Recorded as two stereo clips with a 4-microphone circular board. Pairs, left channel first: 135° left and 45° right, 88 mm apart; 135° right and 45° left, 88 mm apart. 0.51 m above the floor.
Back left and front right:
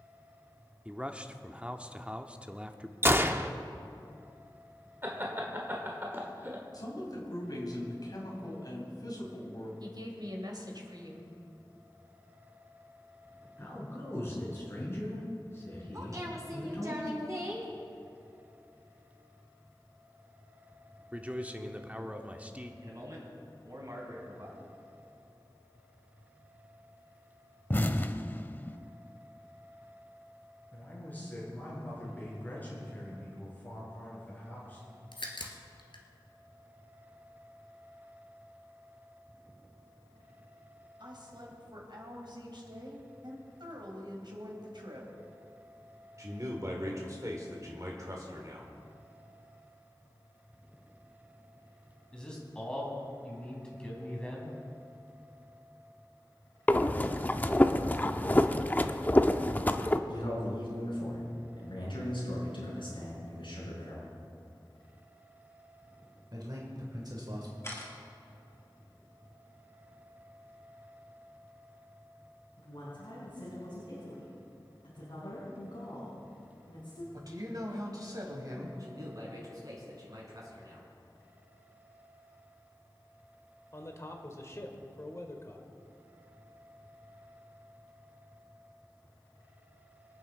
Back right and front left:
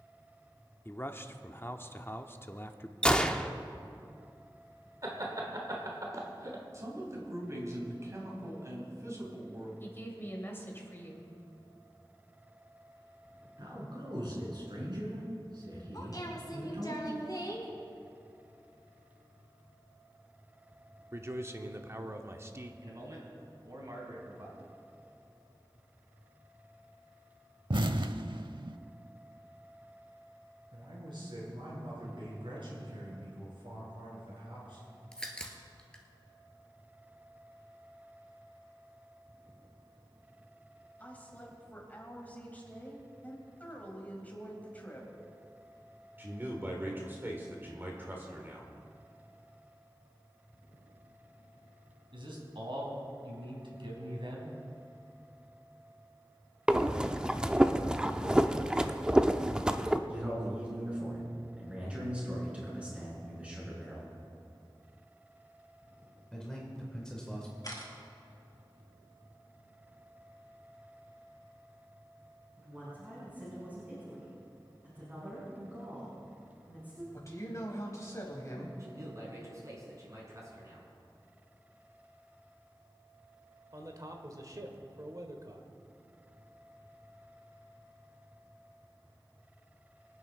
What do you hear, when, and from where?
0.8 s a man speaking: 105° right, 0.8 m
3.0 s a gunshot: 65° right, 0.7 m
5.0 s laughter: 10° left, 1.4 m
6.7 s a man speaking: 100° left, 3.5 m
9.8 s a woman speaking: 75° right, 2.5 m
13.6 s a man speaking: 75° left, 5 m
15.9 s a woman speaking: 95° right, 4.5 m
21.1 s a man speaking: 15° left, 0.9 m
22.8 s a man speaking: straight ahead, 3.5 m
27.7 s an explosion: 70° left, 0.6 m
30.7 s a man speaking: 65° left, 6 m
35.1 s a crack: 145° left, 1.9 m
41.0 s a woman speaking: 65° right, 3 m
46.2 s a man speaking: 10° right, 1.9 m
52.1 s a man speaking: 55° left, 3.5 m
56.7 s breathing: 110° left, 0.6 m
60.1 s a man speaking: 120° left, 5.5 m
66.3 s a man speaking: 55° right, 2.5 m
67.6 s a camera shutter: 170° right, 3.5 m
72.6 s a woman speaking: 115° left, 4 m
77.1 s a man speaking: 85° right, 3.5 m
78.8 s a man speaking: 5° right, 5 m
83.7 s a man speaking: 85° left, 1.5 m